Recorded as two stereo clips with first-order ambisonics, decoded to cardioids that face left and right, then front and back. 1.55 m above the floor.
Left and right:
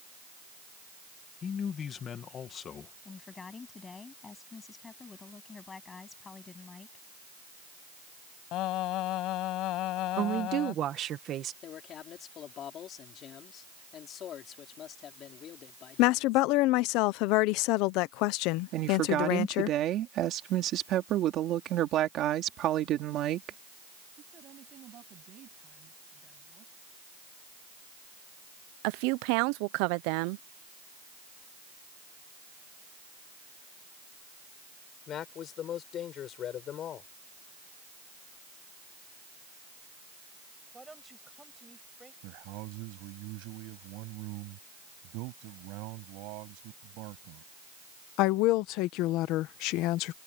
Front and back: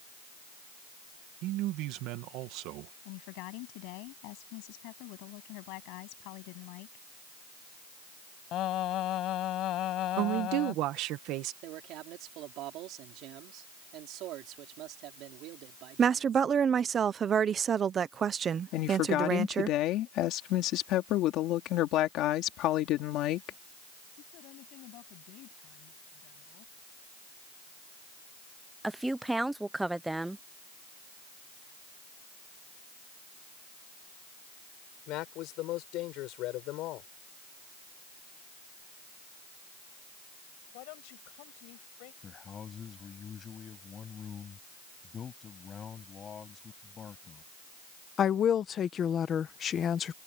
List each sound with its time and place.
1.4 s a man speaking: 150° left
3.0 s a woman speaking: 15° left
8.5 s singing: 50° left
10.2 s a woman speaking: 145° right
11.6 s a man speaking: 145° left
16.0 s a woman speaking: 115° left
18.7 s a woman speaking: 40° right
24.2 s a woman speaking: 35° right
28.8 s a woman speaking: 95° right
35.1 s a man speaking: 35° left
40.7 s a woman speaking: 10° right
42.2 s a man speaking: 65° right
48.2 s a woman speaking: 60° left